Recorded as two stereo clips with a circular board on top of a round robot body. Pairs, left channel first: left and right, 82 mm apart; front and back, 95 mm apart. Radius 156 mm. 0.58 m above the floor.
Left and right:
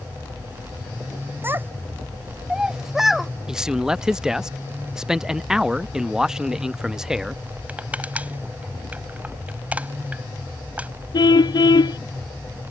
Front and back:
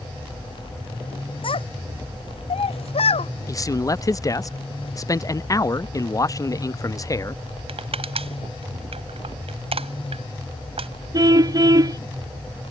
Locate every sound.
1.4 s a child speaking: 25° right; by 3.3 s straight ahead
3.5 s a man speaking: 15° right
7.7 s crushing: 165° right
11.1 s a car horn: 125° left